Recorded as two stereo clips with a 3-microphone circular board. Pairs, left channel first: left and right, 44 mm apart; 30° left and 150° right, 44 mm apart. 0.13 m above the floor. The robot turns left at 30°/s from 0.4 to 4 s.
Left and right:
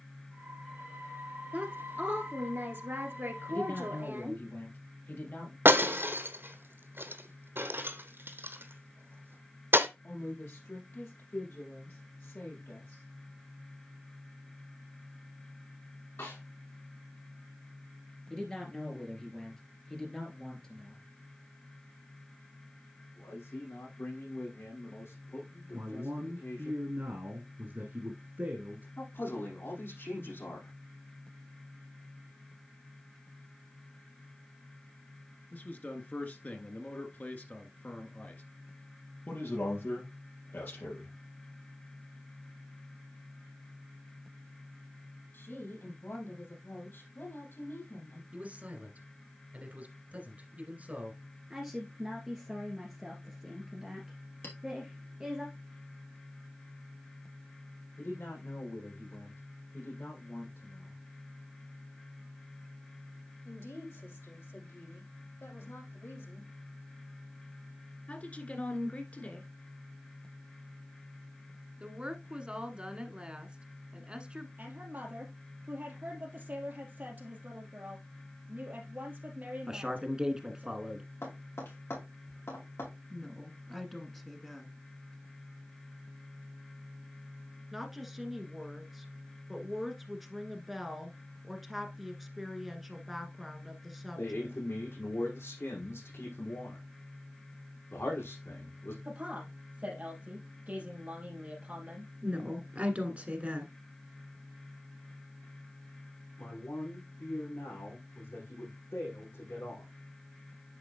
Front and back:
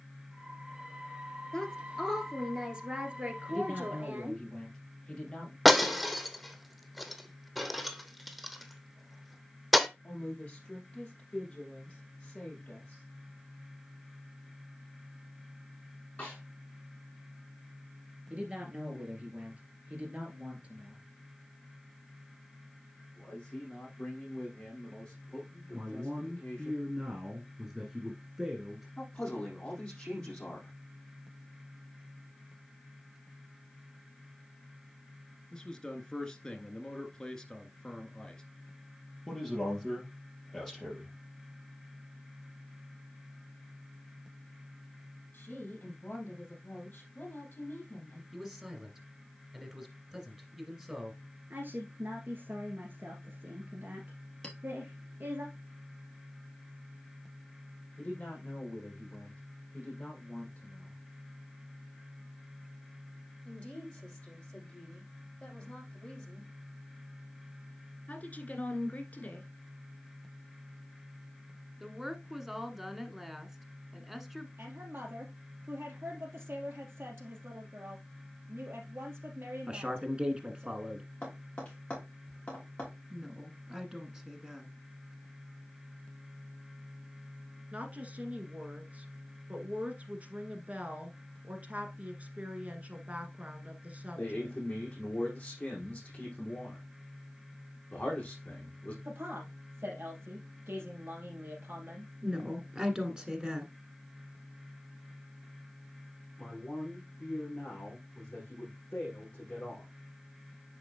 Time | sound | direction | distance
1.5 | a woman speaking | 45° right | 2.0 m
3.5 | a man speaking | 115° left | 4 m
5.7 | breaking glass | 60° right | 0.8 m
10.0 | a woman speaking | 95° left | 4.5 m
16.2 | a snare drum | 90° left | 5.5 m
18.3 | a man speaking | 160° left | 3 m
23.1 | a man speaking | 90° left | 5.5 m
25.7 | a man speaking | 75° right | 1.7 m
29.0 | a man speaking | 90° left | 6 m
35.5 | a man speaking | 95° left | 1.5 m
39.3 | a man speaking | 105° left | 3.5 m
45.3 | a woman speaking | 70° left | 4.5 m
48.3 | a man speaking | 85° right | 1.8 m
51.5 | a woman speaking | 165° right | 1.9 m
54.4 | a clink | 95° left | 2 m
58.0 | a man speaking | 80° left | 4.5 m
63.5 | a woman speaking | 95° left | 6.5 m
68.1 | a woman speaking | 55° left | 1.5 m
71.8 | a woman speaking | 80° right | 1.1 m
74.6 | a woman speaking | 135° right | 3 m
79.7 | a man speaking | 145° right | 1.1 m
81.2 | tapping | 90° left | 5 m
83.1 | a woman speaking | 165° left | 1.5 m
87.7 | a woman speaking | straight behind | 1.5 m
94.2 | a man speaking | 90° left | 4.5 m
99.0 | a woman speaking | 140° right | 4 m
102.2 | a woman speaking | 105° right | 1.8 m
106.4 | a man speaking | 85° left | 5 m